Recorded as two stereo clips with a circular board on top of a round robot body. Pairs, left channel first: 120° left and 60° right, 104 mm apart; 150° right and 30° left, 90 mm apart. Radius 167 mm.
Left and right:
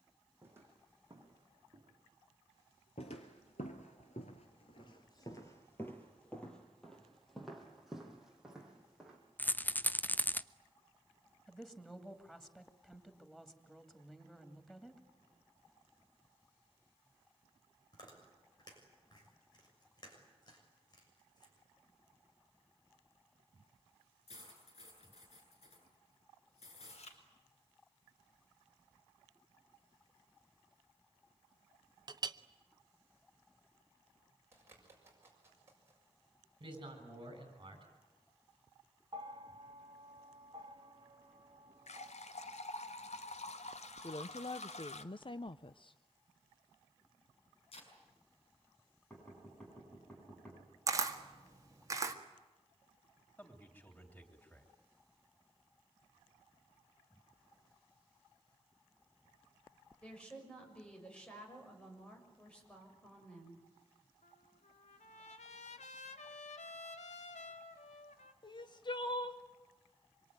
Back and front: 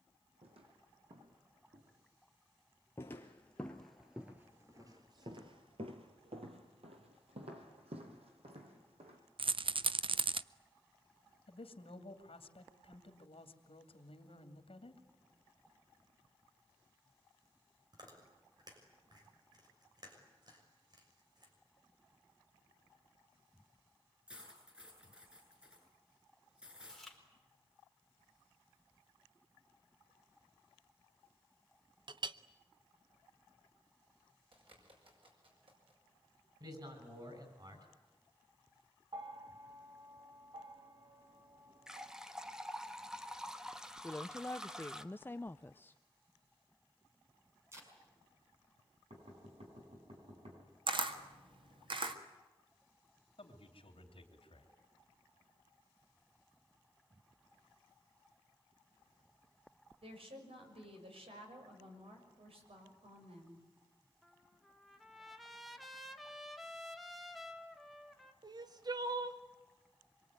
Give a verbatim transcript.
Had this noble prospect tempted the lost girl to linger and look at it? It is not more in art. Belong to Legacy in the same office. Some of you children take the train. There should not be the shadow of a mark or spot on them.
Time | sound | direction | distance
0.4 | footsteps | 10° left | 4 m
3.0 | footsteps | 145° left | 1.7 m
9.4 | a rattle | 45° left | 0.7 m
11.5 | a woman speaking | 155° right | 2.5 m
17.9 | chewing | 70° left | 6.5 m
24.3 | cutlery clinking | 105° left | 9 m
26.8 | chewing | 120° left | 4.5 m
32.1 | a clink | 10° right | 0.8 m
34.5 | a bird | 5° left | 7 m
36.6 | a man speaking | 15° right | 7 m
39.1 | a bell | 10° right | 2.5 m
41.9 | a running tap | 115° left | 1.2 m
44.0 | a woman speaking | 145° left | 0.7 m
47.7 | tape being pulled | 90° left | 6.5 m
49.1 | knocking | 40° left | 8 m
50.9 | a camera shutter | straight ahead | 1.9 m
53.4 | a man speaking | 165° right | 3.5 m
60.0 | a woman speaking | 40° left | 6.5 m
64.2 | a trumpet | 120° left | 1.0 m
68.4 | crying | 75° left | 0.8 m